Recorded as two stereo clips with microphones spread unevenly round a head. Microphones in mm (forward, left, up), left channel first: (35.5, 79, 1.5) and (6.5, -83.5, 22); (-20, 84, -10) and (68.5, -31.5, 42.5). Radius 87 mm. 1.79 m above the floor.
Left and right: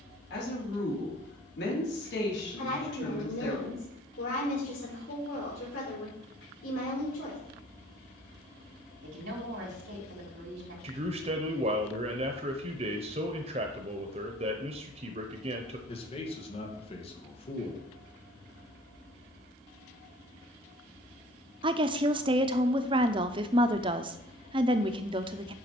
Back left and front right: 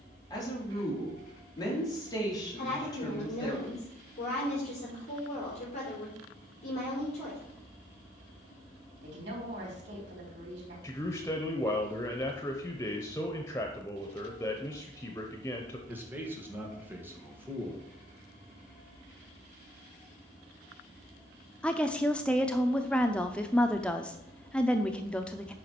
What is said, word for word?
As a rule, men's And station I get to know determines their. millions, were I mistress of the whole world, your brother would be my only choice. She grew steadily wilder, and after a few days so intractable with her that Mister Tebrick again took his face as not the face of a fool. I guess he'll stay at home with Randolph if Mother does, and then we can go to the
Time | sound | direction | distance
0.3 | a woman speaking | 60° left | 4 m
2.6 | a woman speaking | 80° left | 4.5 m
9.0 | a woman speaking | 80° right | 4 m
10.8 | a man speaking | 145° right | 0.7 m
15.9 | a man speaking | 25° left | 2 m
21.6 | a woman speaking | 125° right | 0.6 m